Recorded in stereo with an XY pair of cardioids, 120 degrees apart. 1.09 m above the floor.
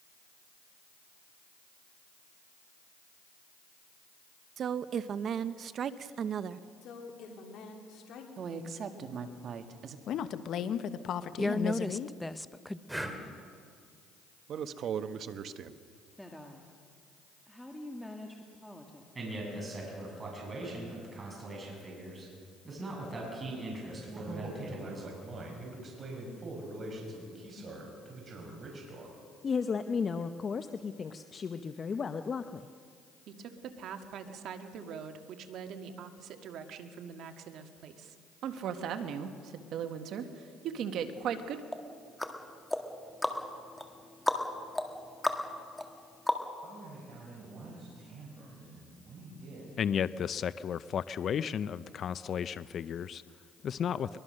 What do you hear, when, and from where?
4.6 s a woman speaking: 50° right, 0.9 m
6.8 s a woman speaking: 65° left, 3 m
8.4 s a woman speaking: 50° right, 1.9 m
10.1 s a woman speaking: 55° left, 1.2 m
11.4 s a woman speaking: 5° left, 0.7 m
12.9 s breathing: 5° right, 2.5 m
14.5 s a man speaking: 55° right, 1.1 m
16.2 s a woman speaking: 5° left, 1.8 m
19.1 s a man speaking: 25° right, 7.5 m
24.0 s a man speaking: 35° right, 6 m
29.4 s a woman speaking: 30° left, 0.7 m
33.3 s a woman speaking: 65° right, 1.8 m
38.4 s a woman speaking: 65° right, 1.8 m
41.7 s ticking: 5° left, 1.8 m
46.6 s a man speaking: 35° right, 7 m
49.8 s a man speaking: 45° left, 0.5 m